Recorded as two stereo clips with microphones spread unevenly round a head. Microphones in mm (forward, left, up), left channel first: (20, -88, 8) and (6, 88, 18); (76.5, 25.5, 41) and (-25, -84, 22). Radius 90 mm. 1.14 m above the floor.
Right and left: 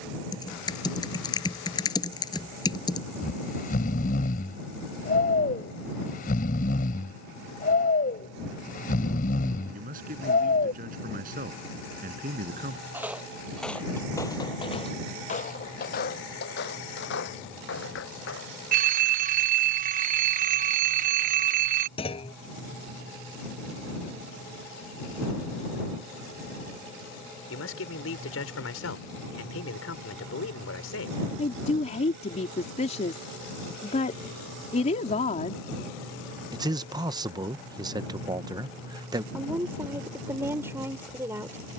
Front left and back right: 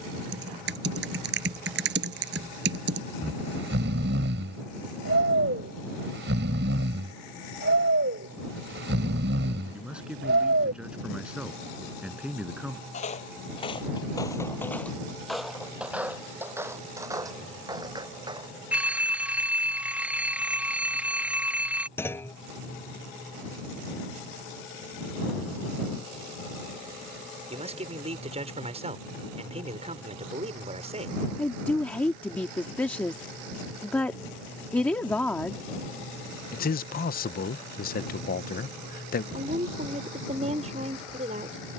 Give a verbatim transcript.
You must give me leave to judge for myself and pay me the company. You must give me leave to judge for myself, and pay me the compliment to believe in what I say. I do hate to be suspicious, but it is odd. It is possible, he said to Walter, that on one side is the man trying to spit it out,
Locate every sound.
0.3 s typing on a keyboard: 155° right
3.2 s snoring: 135° right
9.7 s a man speaking: 145° left
12.9 s footsteps: 20° left; by 18.5 s 70° right
18.7 s a phone ringing: 140° left
22.0 s a clunk: 25° right
27.5 s a man speaking: 85° right
31.4 s a woman speaking: 30° right
36.5 s a man speaking: 25° left
39.3 s a woman speaking: 170° left